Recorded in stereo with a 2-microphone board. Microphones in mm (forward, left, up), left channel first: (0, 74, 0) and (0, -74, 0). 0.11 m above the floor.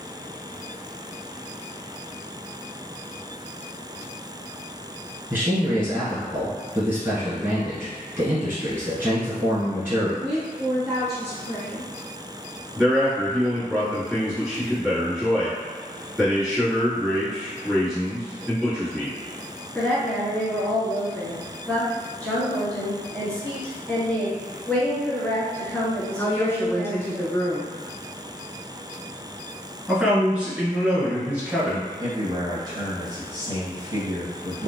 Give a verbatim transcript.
Machinery is applicable, with a special advantage, to industries that change the form of material. With or without his prey. Thereafter, he only brought them things which she could better enjoy. That is, sugar, grapes, raisins, and butcher's meat. For that matter, they were all loafing. Buck, John Thornton, and Skeet, and Dave, waiting for the raft to come and Alyosha went into the room. I found him sitting alone in his cabin. Everywhere I turned, I see the same figure with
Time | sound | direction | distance
5.3 | a man speaking | 15° right (ahead or behind) | 1.5 m
10.2 | a woman speaking | 50° right (ahead or behind) | 1.6 m
12.8 | a man speaking | centre (ahead or behind) | 1.7 m
19.8 | a woman speaking | 10° left (ahead or behind) | 1.7 m
26.2 | a woman speaking | 15° left (ahead or behind) | 1.1 m
29.9 | a man speaking | 10° right (ahead or behind) | 1.4 m
32.0 | a man speaking | 30° right (ahead or behind) | 1.9 m